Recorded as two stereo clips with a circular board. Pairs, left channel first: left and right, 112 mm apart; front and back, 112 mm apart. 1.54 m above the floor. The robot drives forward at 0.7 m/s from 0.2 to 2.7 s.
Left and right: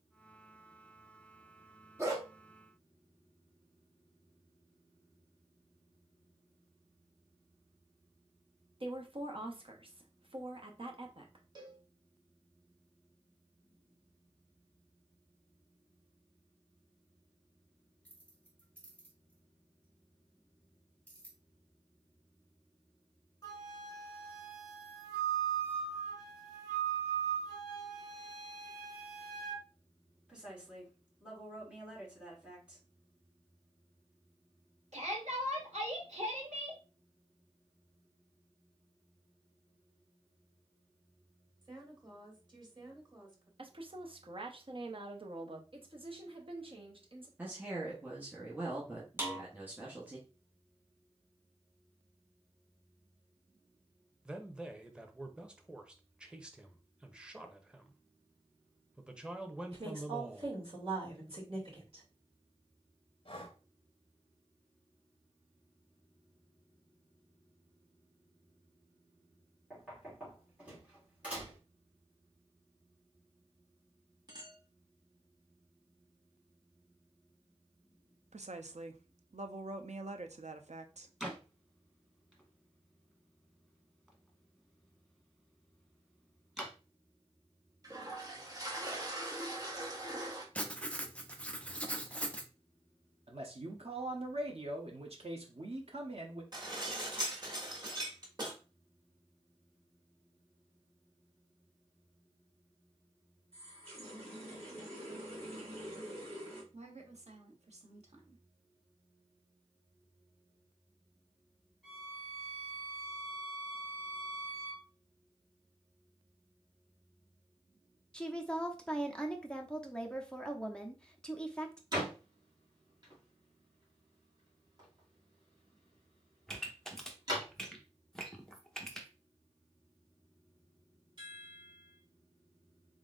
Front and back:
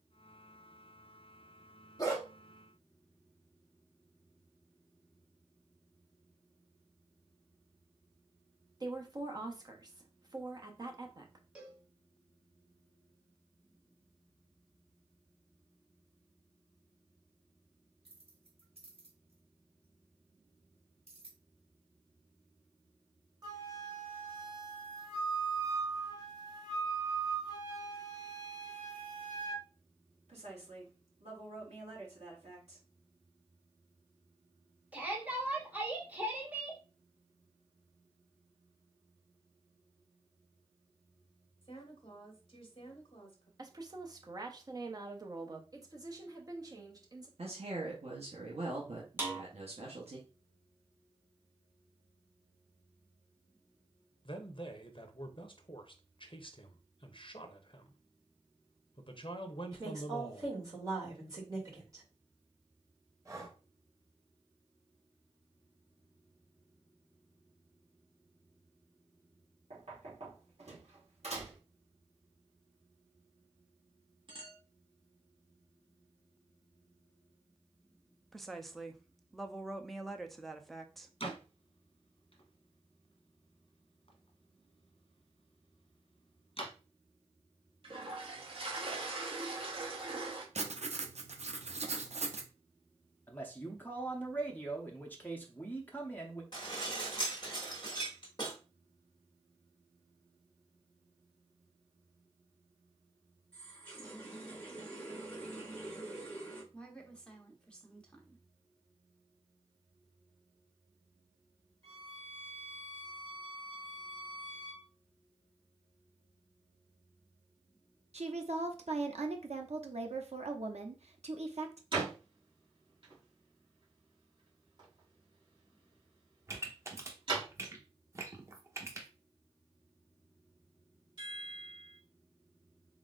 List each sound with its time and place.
2.0 s a dog barking: 40° right, 1.2 m; by 2.2 s 50° right, 1.1 m
8.8 s a woman speaking: 125° right, 0.9 m
11.6 s a cowbell: 105° right, 1.3 m
18.1 s keys jangling: 165° left, 1.1 m
23.4 s a flute: 135° left, 1.4 m
30.3 s a woman speaking: 170° right, 2 m
34.9 s a shout: 105° right, 1.9 m
41.6 s a woman speaking: 40° right, 1.3 m
43.6 s a woman speaking: 125° right, 0.7 m
45.7 s a woman speaking: 125° right, 1.0 m
47.4 s a man speaking: 165° right, 0.9 m
49.2 s a snare drum: 135° right, 1.1 m
54.2 s a man speaking: 10° right, 0.6 m
59.7 s a woman speaking: 120° right, 2.5 m
63.2 s breathing: 120° left, 0.8 m
69.7 s knocking: 170° right, 2 m
74.3 s a clink: 140° right, 1.5 m
78.3 s a woman speaking: 90° right, 0.5 m
81.2 s a door slam: 5° right, 1.0 m
87.8 s a toilet flushing: 145° right, 1.0 m
90.5 s writing: 170° left, 0.6 m
93.3 s a man speaking: 75° right, 0.7 m
96.5 s dishes clattering: 45° right, 1.3 m
103.5 s a running tap: 75° right, 1.7 m
106.7 s a woman speaking: 80° right, 1.1 m
111.8 s a violin: straight behind, 2 m
118.1 s a woman speaking: 170° left, 0.7 m
121.9 s a door slam: 140° right, 2 m
126.5 s a pop: 170° left, 0.8 m
131.2 s a chime: 135° right, 2.5 m